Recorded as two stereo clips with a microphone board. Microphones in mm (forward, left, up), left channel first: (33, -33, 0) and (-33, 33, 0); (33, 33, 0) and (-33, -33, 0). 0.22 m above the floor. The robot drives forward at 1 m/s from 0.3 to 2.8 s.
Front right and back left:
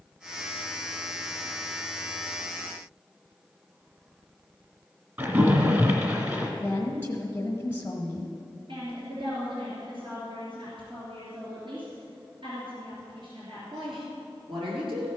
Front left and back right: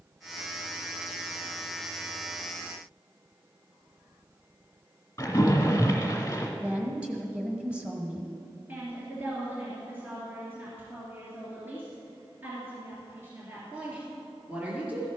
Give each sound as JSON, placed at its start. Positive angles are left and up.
{"t": 5.2, "sound": "a splash", "azimuth_deg": 90, "distance_m": 1.8}
{"t": 6.6, "sound": "a woman speaking", "azimuth_deg": -75, "distance_m": 1.0}
{"t": 8.7, "sound": "a woman speaking", "azimuth_deg": 160, "distance_m": 3.0}
{"t": 13.7, "sound": "a woman speaking", "azimuth_deg": 150, "distance_m": 5.0}